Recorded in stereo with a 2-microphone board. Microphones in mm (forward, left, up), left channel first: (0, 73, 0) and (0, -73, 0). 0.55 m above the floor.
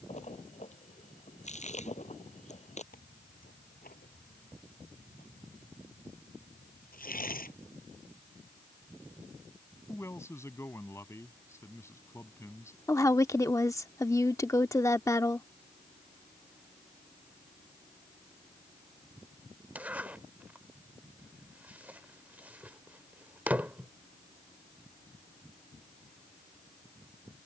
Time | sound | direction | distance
0.1 | a splash | 50° left (ahead or behind) | ?
2.9 | tearing paper | 80° left | ?
9.9 | a man speaking | 20° left (ahead or behind) | ?
12.9 | a woman speaking | 20° left (ahead or behind) | ?
19.8 | a zipper | 10° right (ahead or behind) | ?